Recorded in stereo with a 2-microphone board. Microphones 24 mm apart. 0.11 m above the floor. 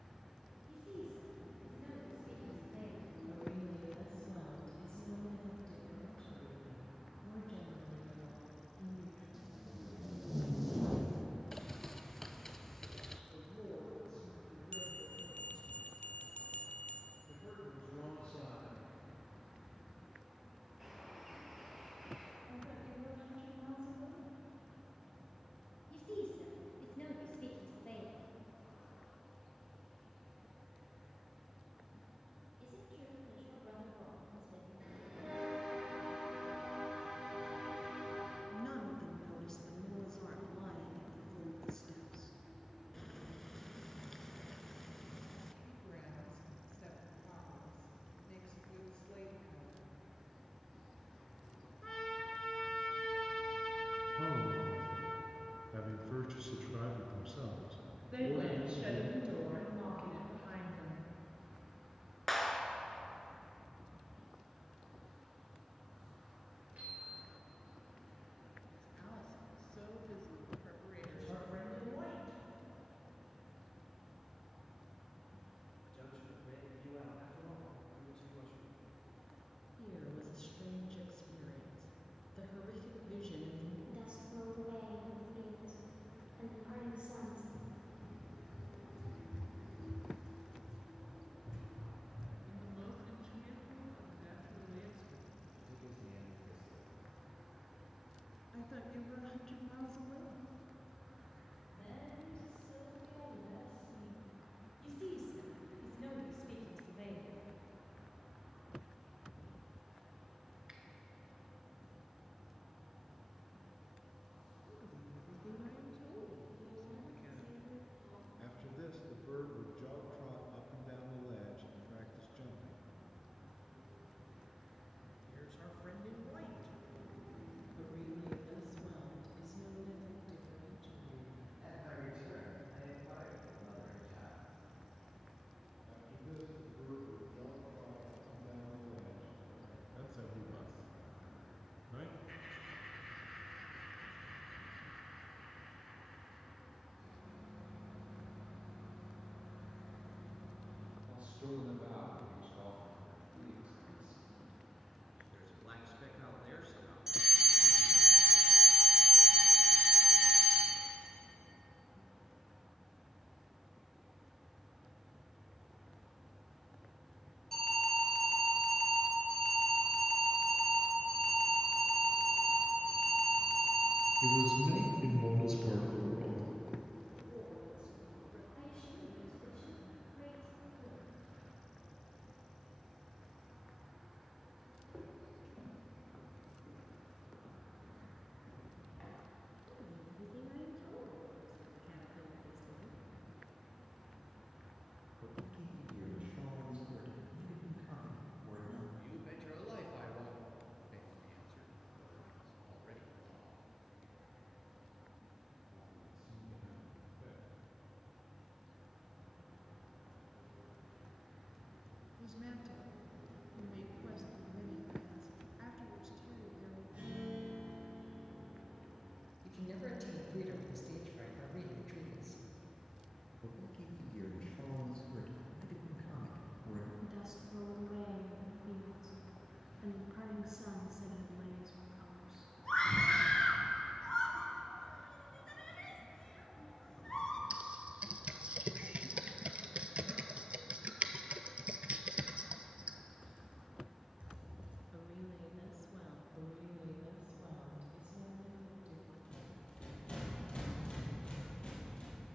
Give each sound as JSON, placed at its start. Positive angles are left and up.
{"t": 0.7, "sound": "a woman speaking", "side_deg": -35, "distance_m": 2.5}
{"t": 3.3, "sound": "a woman speaking", "side_deg": 40, "distance_m": 2.5}
{"t": 9.3, "sound": "tape being pulled", "side_deg": -5, "distance_m": 1.2}
{"t": 11.5, "sound": "a bird", "side_deg": 15, "distance_m": 0.5}
{"t": 13.3, "sound": "a woman speaking", "side_deg": 20, "distance_m": 2.0}
{"t": 14.7, "sound": "a bell", "side_deg": 70, "distance_m": 0.5}
{"t": 17.3, "sound": "a man speaking", "side_deg": 65, "distance_m": 3.0}
{"t": 20.8, "sound": "a bird", "side_deg": -10, "distance_m": 2.0}
{"t": 22.5, "sound": "a woman speaking", "side_deg": -40, "distance_m": 4.0}
{"t": 25.9, "sound": "a woman speaking", "side_deg": 50, "distance_m": 2.0}
{"t": 32.6, "sound": "a woman speaking", "side_deg": -35, "distance_m": 2.5}
{"t": 34.8, "sound": "a bell", "side_deg": -25, "distance_m": 2.0}
{"t": 38.5, "sound": "a woman speaking", "side_deg": 20, "distance_m": 1.3}
{"t": 42.9, "sound": "boiling", "side_deg": 10, "distance_m": 0.5}
{"t": 45.6, "sound": "a woman speaking", "side_deg": 40, "distance_m": 2.0}
{"t": 51.8, "sound": "a trumpet", "side_deg": 20, "distance_m": 1.5}
{"t": 54.1, "sound": "a man speaking", "side_deg": -20, "distance_m": 1.2}
{"t": 58.1, "sound": "a woman speaking", "side_deg": -40, "distance_m": 2.0}
{"t": 62.3, "sound": "a clap", "side_deg": 5, "distance_m": 1.0}
{"t": 66.8, "sound": "a piano", "side_deg": -70, "distance_m": 2.5}
{"t": 68.7, "sound": "a woman speaking", "side_deg": 30, "distance_m": 1.3}
{"t": 71.0, "sound": "a man speaking", "side_deg": -15, "distance_m": 4.0}
{"t": 75.9, "sound": "a man speaking", "side_deg": 35, "distance_m": 3.5}
{"t": 79.8, "sound": "a woman speaking", "side_deg": 25, "distance_m": 1.7}
{"t": 83.9, "sound": "a woman speaking", "side_deg": -50, "distance_m": 2.5}
{"t": 87.5, "sound": "a cupboard door", "side_deg": -30, "distance_m": 2.0}
{"t": 92.5, "sound": "a woman speaking", "side_deg": -30, "distance_m": 1.6}
{"t": 95.5, "sound": "a man speaking", "side_deg": -35, "distance_m": 1.5}
{"t": 98.5, "sound": "a woman speaking", "side_deg": 20, "distance_m": 1.1}
{"t": 101.7, "sound": "a woman speaking", "side_deg": 55, "distance_m": 3.5}
{"t": 104.8, "sound": "a woman speaking", "side_deg": 15, "distance_m": 3.0}
{"t": 110.7, "sound": "a finger snap", "side_deg": -30, "distance_m": 1.2}
{"t": 114.7, "sound": "a woman speaking", "side_deg": 20, "distance_m": 1.3}
{"t": 116.5, "sound": "a woman speaking", "side_deg": -65, "distance_m": 4.0}
{"t": 118.4, "sound": "a man speaking", "side_deg": 25, "distance_m": 1.3}
{"t": 125.3, "sound": "a man speaking", "side_deg": 15, "distance_m": 1.3}
{"t": 127.8, "sound": "a woman speaking", "side_deg": 0, "distance_m": 1.4}
{"t": 131.6, "sound": "a man speaking", "side_deg": -40, "distance_m": 3.5}
{"t": 135.8, "sound": "a man speaking", "side_deg": -20, "distance_m": 3.0}
{"t": 139.9, "sound": "a man speaking", "side_deg": -20, "distance_m": 1.1}
{"t": 142.3, "sound": "laughter", "side_deg": -5, "distance_m": 1.6}
{"t": 147.0, "sound": "a microwave", "side_deg": 35, "distance_m": 4.0}
{"t": 151.1, "sound": "a man speaking", "side_deg": -65, "distance_m": 3.5}
{"t": 155.3, "sound": "a man speaking", "side_deg": -5, "distance_m": 1.6}
{"t": 157.1, "sound": "a fire alarm", "side_deg": -20, "distance_m": 2.0}
{"t": 167.5, "sound": "an alarm", "side_deg": 15, "distance_m": 1.7}
{"t": 174.2, "sound": "a man speaking", "side_deg": -20, "distance_m": 2.0}
{"t": 177.1, "sound": "a woman speaking", "side_deg": -40, "distance_m": 1.9}
{"t": 178.6, "sound": "a woman speaking", "side_deg": 45, "distance_m": 2.5}
{"t": 184.9, "sound": "footsteps", "side_deg": -15, "distance_m": 2.5}
{"t": 189.7, "sound": "a woman speaking", "side_deg": -20, "distance_m": 1.1}
{"t": 195.2, "sound": "a man speaking", "side_deg": -55, "distance_m": 3.0}
{"t": 199.0, "sound": "a man speaking", "side_deg": 15, "distance_m": 1.6}
{"t": 205.7, "sound": "a man speaking", "side_deg": -15, "distance_m": 2.0}
{"t": 212.2, "sound": "a woman speaking", "side_deg": -20, "distance_m": 1.2}
{"t": 216.9, "sound": "a guitar", "side_deg": -85, "distance_m": 4.0}
{"t": 219.4, "sound": "a man speaking", "side_deg": 0, "distance_m": 2.5}
{"t": 223.4, "sound": "a man speaking", "side_deg": 40, "distance_m": 1.7}
{"t": 227.0, "sound": "a woman speaking", "side_deg": -20, "distance_m": 1.1}
{"t": 232.7, "sound": "a scream", "side_deg": 30, "distance_m": 1.2}
{"t": 237.5, "sound": "typing on a keyboard", "side_deg": -60, "distance_m": 0.6}
{"t": 243.2, "sound": "typing on a keyboard", "side_deg": -60, "distance_m": 1.6}
{"t": 244.9, "sound": "a woman speaking", "side_deg": 5, "distance_m": 1.2}
{"t": 246.3, "sound": "a woman speaking", "side_deg": -70, "distance_m": 3.5}
{"t": 249.2, "sound": "a rattle", "side_deg": 45, "distance_m": 3.5}